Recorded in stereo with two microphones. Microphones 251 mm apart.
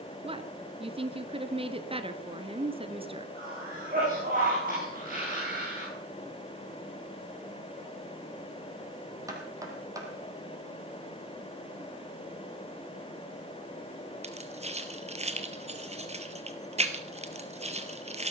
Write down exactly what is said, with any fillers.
"What, you think you could have made it better for him?" said Mister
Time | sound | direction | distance
0.2 | a woman speaking | 25° right (ahead or behind) | 1.2 m
3.4 | a cough | 35° right (ahead or behind) | 5 m
9.3 | knocking | 15° right (ahead or behind) | 3 m
14.2 | keys jangling | 30° right (ahead or behind) | 1.4 m